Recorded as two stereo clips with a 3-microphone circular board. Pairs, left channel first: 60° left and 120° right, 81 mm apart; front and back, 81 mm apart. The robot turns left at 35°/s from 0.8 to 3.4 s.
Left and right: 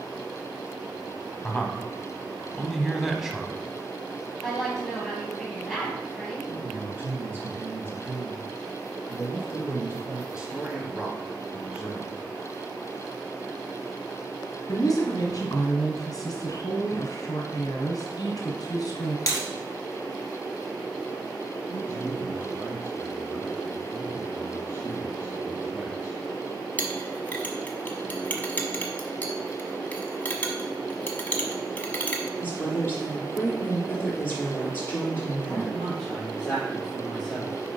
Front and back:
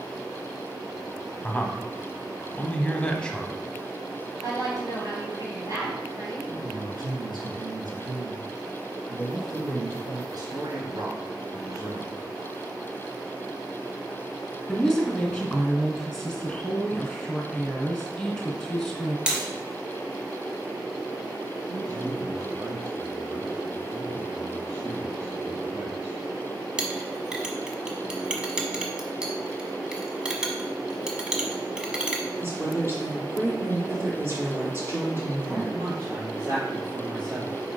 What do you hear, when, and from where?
1.4 s a man speaking: 15° left, 1.0 m; by 3.6 s 55° right, 1.0 m
4.4 s a woman speaking: 145° left, 4 m
6.5 s a man speaking: 175° right, 3.5 m
10.3 s a man speaking: 160° left, 2.5 m
14.7 s a woman speaking: 85° left, 2 m
19.3 s breaking glass: 105° left, 2.5 m
21.7 s a man speaking: 170° right, 1.7 m
26.8 s a clink: 105° left, 1.0 m
32.4 s a woman speaking: 125° left, 3 m
35.5 s a man speaking: 130° left, 3 m